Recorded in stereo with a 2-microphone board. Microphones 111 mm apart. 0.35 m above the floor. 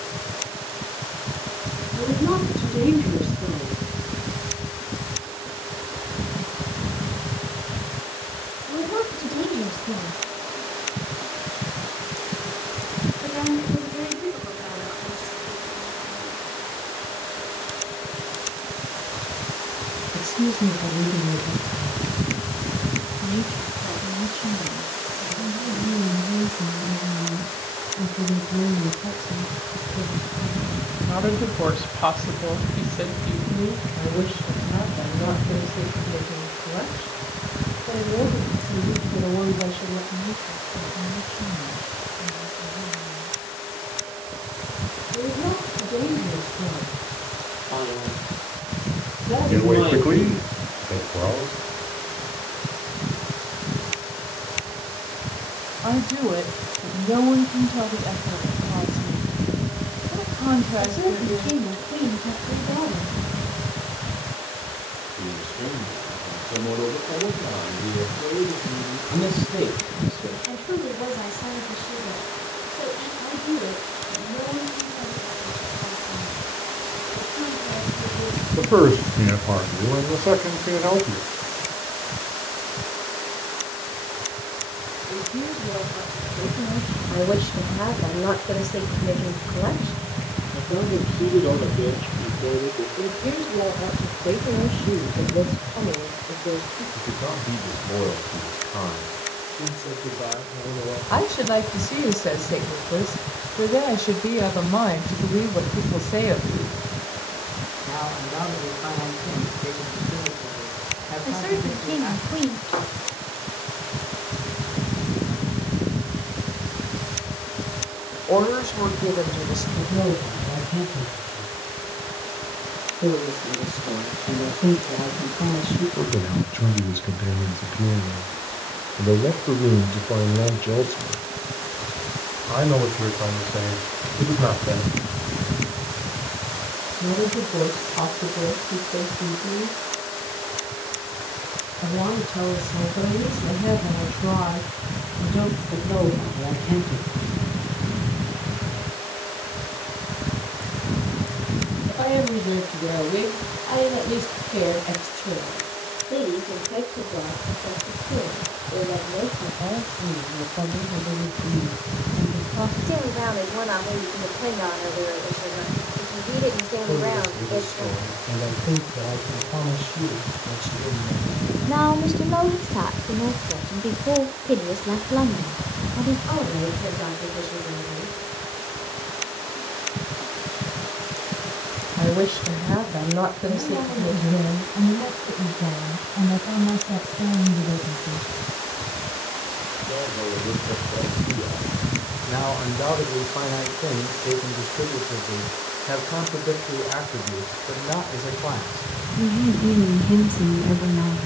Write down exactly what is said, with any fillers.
But it's not such a dangerous thing. Well, it's not such a dangerous thing. But then it was a very difficult paradox. Excuse me for reading your book. Nature has no change. It has no amazing around until they bring me hopefully to kill time. Not a divorce possible, he said feebly. I wish to have them, not for the sake of making a collection, but in order to prove to the ones I should let nature has no change. It was not such a dangerous thing. Finally. Get away quickly, said Quarles. I do it, but no one can tell the effort it costs me. What a contrast there is. A certain king or queen have three daughters. Being strange, somewhat overqualified. We're afraid of being a mistake, mister. And truly was I sorry to shiver. So if I do it, no one can tell the effort it costs me. The contrast here is... The first can't harm you, and the second can't help you. Refuse what I have to patronage. I wish to have them, not for the sake of making a collection. I found him seated on a bench before the book. It appears that I'll have to patronage you if what's coming is those people. He could not be disloyal to his kind. Then said goodbye. I went away. I should like to see you, says Saint Nicholas, for then I should be of a mind to believe what people say of you. Now, undoubtedly, finite things taken discriminatively have a certain king and queen. Orders were given to the school. No, Father, I can't without you. Curious little story, and I think that I can promise you... Ferdinand turned to his companions appealingly, and they left the room to find lunch elsewhere. I know what you were trying to say. It was not fair. Not a divorce possible, he said feebly. I want to tell her so, but I raise my head when I try. I don't, but no, Father, I can't without you. If I ever deserve to wear a wig, I am at least prepared externally. Ladies in tights or bras affect the skin. They love no fun. All three were bundled with a grief, and the cost... Stanley Brown is one author you can depend on earlier at the sugar. If you read it in Stanley Brown, it's... story, and I think that I can promise you that she will never forget. Now Mister Lowe had sat for North Burton before Phineas left London, and his... All right, said Doctor Fisher bravely. I wish to have them, not for the sake of making them. And the next it was gone, and I found myself staring into vacancy. Well, however, said Quarles periodically. Now, undoubtedly, finite things, taken distributively, have contradictory attributes, but not as a class. We had evening hymn singing every night.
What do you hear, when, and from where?
1.9 s a woman speaking: 5° right (ahead or behind), 3.5 m
8.7 s a woman speaking: 40° left (ahead or behind), 3 m
13.2 s a woman speaking: 5° left (ahead or behind), 3 m
20.1 s a woman speaking: 35° left (ahead or behind), 2.5 m
23.2 s a woman speaking: 75° left (ahead or behind), 5.5 m
25.4 s a woman speaking: 70° left (ahead or behind), 3 m
31.1 s a woman speaking: 10° left (ahead or behind), 1.6 m
34.0 s a woman speaking: 60° left (ahead or behind), 1.6 m
40.1 s a woman speaking: 70° left (ahead or behind), 4.5 m
45.1 s a woman speaking: 60° left (ahead or behind), 1.9 m
47.7 s a man speaking: 75° left (ahead or behind), 7 m
49.4 s a man speaking: 10° right (ahead or behind), 1.7 m
55.8 s a woman speaking: 45° right (ahead or behind), 1.1 m
60.8 s a woman speaking: 80° left, 6 m
65.2 s a man speaking: 75° left (ahead or behind), 5.5 m
69.1 s a man speaking: 40° left (ahead or behind), 3 m
70.5 s a woman speaking: 55° left (ahead or behind), 3.5 m
73.2 s a woman speaking: 60° left (ahead or behind), 4.5 m
78.6 s a man speaking: 25° right (ahead or behind), 0.9 m
85.1 s a woman speaking: 55° left (ahead or behind), 4 m
87.1 s a woman speaking: 35° left (ahead or behind), 1.6 m
90.5 s a man speaking: 80° left, 8 m
93.0 s a woman speaking: 85° left, 8 m
97.0 s a man speaking: 35° left (ahead or behind), 1.2 m
99.6 s a man speaking: 70° left (ahead or behind), 5.5 m
101.1 s a woman speaking: 30° left (ahead or behind), 1.1 m
107.8 s a man speaking: 10° left (ahead or behind), 2.5 m
111.2 s a woman speaking: centre (ahead or behind), 1.3 m
112.7 s a clap: 60° left (ahead or behind), 3 m
118.3 s a woman speaking: 35° left (ahead or behind), 1.1 m
119.8 s a man speaking: 50° left (ahead or behind), 3.5 m
123.0 s a man speaking: 80° left, 7.5 m
126.0 s a man speaking: 20° left (ahead or behind), 1.0 m
132.5 s a man speaking: 20° right (ahead or behind), 1.6 m
137.0 s a woman speaking: 65° left (ahead or behind), 4.5 m
141.8 s a woman speaking: 65° left (ahead or behind), 6.5 m
145.7 s a man speaking: 20° left (ahead or behind), 2.5 m
151.9 s a woman speaking: 65° left (ahead or behind), 3 m
156.1 s a woman speaking: 80° left, 6 m
159.6 s a woman speaking: 30° right (ahead or behind), 1.4 m
162.9 s a woman speaking: 30° right (ahead or behind), 1.2 m
166.9 s a man speaking: 80° left, 8 m
171.7 s a woman speaking: 5° right (ahead or behind), 0.8 m
176.3 s a woman speaking: 35° left (ahead or behind), 3.5 m
182.0 s a woman speaking: 35° right (ahead or behind), 1.4 m
183.5 s a woman speaking: 70° left (ahead or behind), 8 m
189.9 s a man speaking: 75° left (ahead or behind), 4.5 m
192.3 s a man speaking: 25° left (ahead or behind), 1.1 m
199.2 s a woman speaking: 15° left (ahead or behind), 0.9 m